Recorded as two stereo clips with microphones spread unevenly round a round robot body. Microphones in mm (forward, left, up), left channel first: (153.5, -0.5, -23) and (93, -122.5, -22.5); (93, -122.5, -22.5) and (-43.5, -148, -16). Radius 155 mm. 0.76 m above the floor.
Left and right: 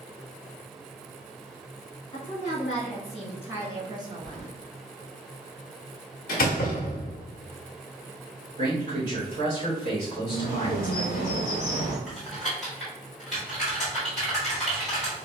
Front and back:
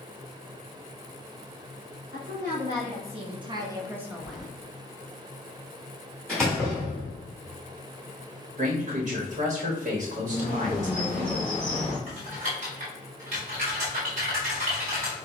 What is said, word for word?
Until now, the matter had seemed entirely a personal one. The strange creature thrust her face close to mine.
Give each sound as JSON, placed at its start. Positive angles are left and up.
{"t": 2.1, "sound": "a woman speaking", "azimuth_deg": 140, "distance_m": 1.3}
{"t": 4.2, "sound": "keys jangling", "azimuth_deg": -85, "distance_m": 1.5}
{"t": 6.3, "sound": "a door slam", "azimuth_deg": 100, "distance_m": 0.9}
{"t": 8.6, "sound": "a man speaking", "azimuth_deg": -155, "distance_m": 1.2}
{"t": 10.3, "sound": "a bird", "azimuth_deg": 80, "distance_m": 1.5}
{"t": 12.1, "sound": "typing on a keyboard", "azimuth_deg": 155, "distance_m": 1.4}